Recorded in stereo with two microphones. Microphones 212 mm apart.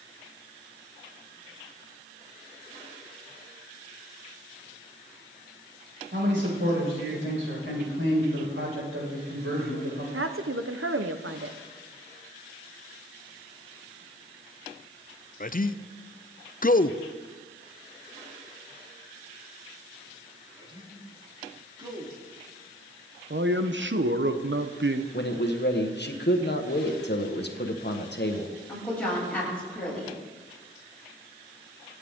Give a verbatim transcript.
How many supporters do you think, sir, can be claimed for the project of the conversion of the public? Perhaps if you look in her room, you'll find it. Ready? Go! I am sure of not being... When it was ready, she could not wait till it was put upon the table. Uncle John happens clearly.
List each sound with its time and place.
6.1 s a man speaking: 60° right (ahead or behind), 6 m; by 10.0 s 85° right, 5.5 m
10.1 s a woman speaking: 80° right, 0.9 m
15.4 s a man speaking: 40° left (ahead or behind), 0.6 m
20.6 s a man speaking: 20° right (ahead or behind), 3.5 m
23.3 s a man speaking: 60° right (ahead or behind), 0.8 m
25.1 s a man speaking: 55° left (ahead or behind), 1.4 m
28.7 s a woman speaking: 5° left (ahead or behind), 7.5 m